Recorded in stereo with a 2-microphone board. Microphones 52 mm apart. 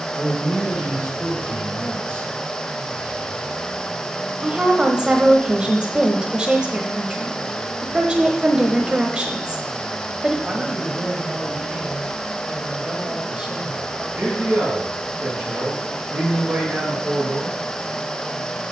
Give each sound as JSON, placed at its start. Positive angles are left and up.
{"t": 0.1, "sound": "a man speaking", "side_deg": -50, "distance_m": 5.0}
{"t": 4.4, "sound": "a woman speaking", "side_deg": -20, "distance_m": 1.0}
{"t": 10.4, "sound": "a man speaking", "side_deg": -20, "distance_m": 1.8}
{"t": 14.2, "sound": "a man speaking", "side_deg": -35, "distance_m": 6.0}